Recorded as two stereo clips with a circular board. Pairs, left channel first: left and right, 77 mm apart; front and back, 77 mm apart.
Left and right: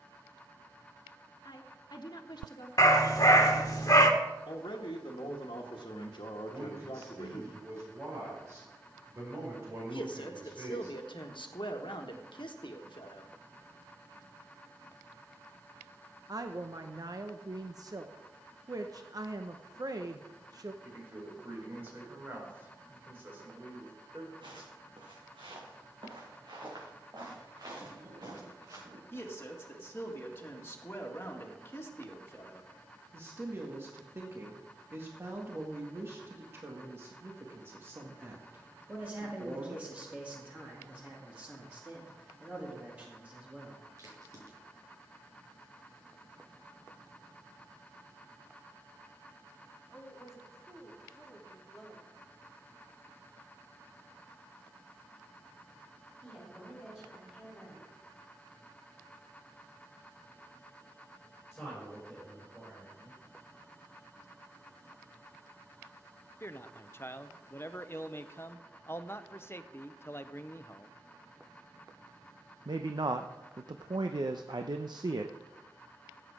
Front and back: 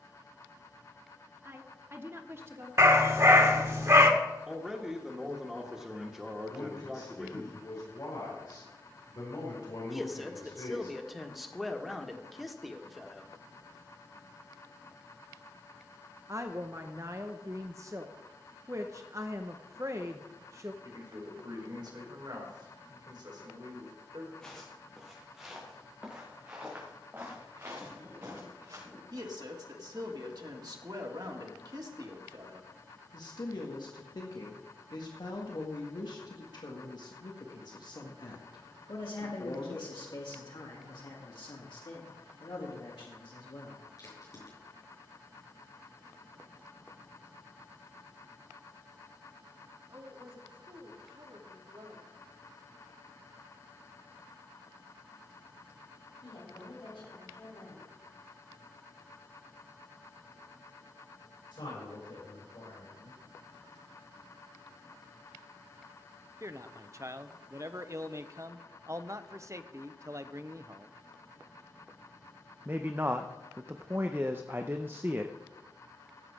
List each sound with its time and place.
1.4 s a woman speaking: 120° left, 1.3 m
2.8 s a dog barking: 130° left, 1.5 m
4.5 s a man speaking: 95° left, 1.3 m
6.5 s a man speaking: 35° right, 5 m
9.9 s a man speaking: 90° left, 1.3 m
16.3 s a woman speaking: 130° right, 0.7 m
20.8 s a man speaking: 155° right, 4 m
24.4 s footsteps: 80° right, 4 m; by 28.8 s 135° right, 6 m
27.8 s a sliding door: 115° right, 1.7 m
29.1 s a man speaking: 150° left, 2.0 m
33.1 s a man speaking: 30° right, 1.6 m
38.9 s a man speaking: 15° right, 2 m
44.0 s a crack: 40° right, 6 m
49.9 s a woman speaking: 175° right, 3.5 m
56.2 s a woman speaking: straight ahead, 7.5 m
61.5 s a man speaking: 5° left, 6.5 m
66.4 s a man speaking: 140° left, 0.6 m
72.7 s a man speaking: 120° right, 0.6 m